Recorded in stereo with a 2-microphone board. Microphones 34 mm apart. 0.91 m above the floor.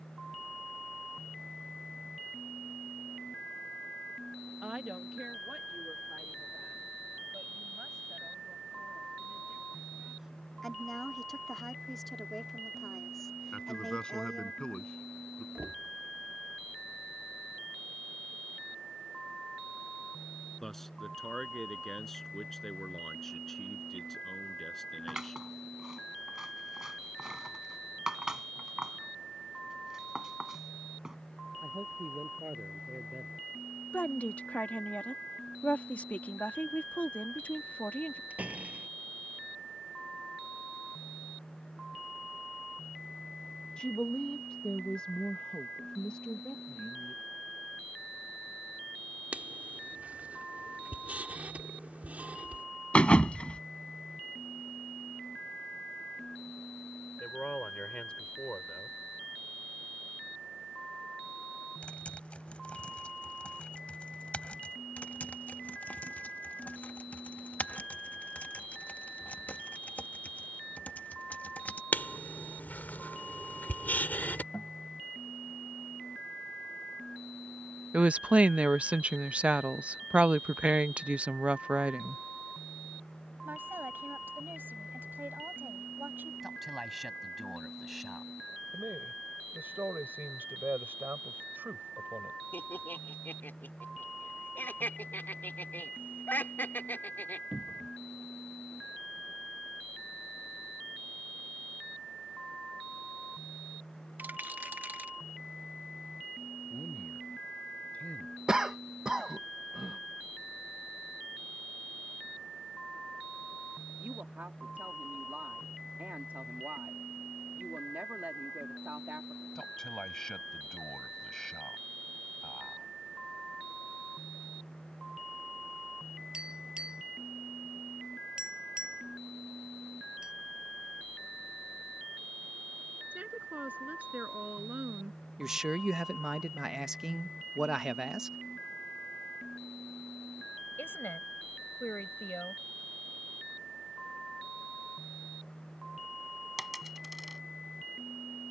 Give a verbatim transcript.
I don't care what you were fighting about, but you must settle your quarrel in a different fashion. And now he took the high priesthood away from Matthias. After the vessel had been pillaged, thus the target against which they were launched achieved its own destination. I hoped he went farther and fared better. Splendid, cried Henrietta. Roughly speaking, Buffy, we've pulled in between forty and fifty. She believed there was more hope for Mister Redwing. They were all on your hands before, though. It was plain they were cinching their saddles, probably preparing to do some rough riding. Marcella came up to the nursery and played all day, watching... Not till I shut the door of the shop. To me, the story seems to bear the stamp of truth upon it. One year. Ten. You will have to tell him you lied, and tell him why. You will never let him go to South Africa. Not till I shut the door of the shop. Ah. Santa Claus lives there all alone. You're sure you haven't minded my asking what I have asked? Isn't it? Queried Theo.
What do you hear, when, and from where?
4.6 s a woman speaking: 25° right (ahead or behind); by 10.5 s 15° right (ahead or behind)
10.6 s a woman speaking: 10° left (ahead or behind)
13.5 s a man speaking: 25° left (ahead or behind)
15.6 s knocking: 65° right (ahead or behind)
20.6 s a man speaking: 10° left (ahead or behind)
25.1 s scissors: 15° right (ahead or behind)
31.6 s a man speaking: 30° right (ahead or behind)
33.9 s a woman speaking: 50° left (ahead or behind)
38.3 s a door slam: 45° right (ahead or behind)
43.8 s a woman speaking: 30° left (ahead or behind)
49.3 s writing: 50° right (ahead or behind)
52.9 s a thud: 35° left (ahead or behind)
57.2 s a man speaking: 30° left (ahead or behind)
61.8 s typing on a keyboard: 40° left (ahead or behind)
65.0 s typing on a keyboard: 55° left (ahead or behind)
71.9 s writing: 60° left (ahead or behind)
74.5 s a guitar: 30° left (ahead or behind)
77.9 s a woman speaking: 35° right (ahead or behind)
83.5 s a woman speaking: 85° right
86.4 s a man speaking: 5° right (ahead or behind)
88.7 s a man speaking: 80° right
92.5 s laughter: 75° left (ahead or behind)
97.5 s a cupboard door: 35° right (ahead or behind)
104.2 s a rattle: 70° right (ahead or behind)
106.7 s a man speaking: 40° left (ahead or behind)
108.5 s a cough: 15° right (ahead or behind)
114.0 s a woman speaking: 65° right (ahead or behind)
119.5 s a man speaking: 15° left (ahead or behind)
126.3 s tapping: 30° right (ahead or behind)
133.1 s a woman speaking: 55° right (ahead or behind)
135.4 s a man speaking: 10° right (ahead or behind)
140.8 s a woman speaking: 85° left
146.6 s a dropped coin: 5° right (ahead or behind)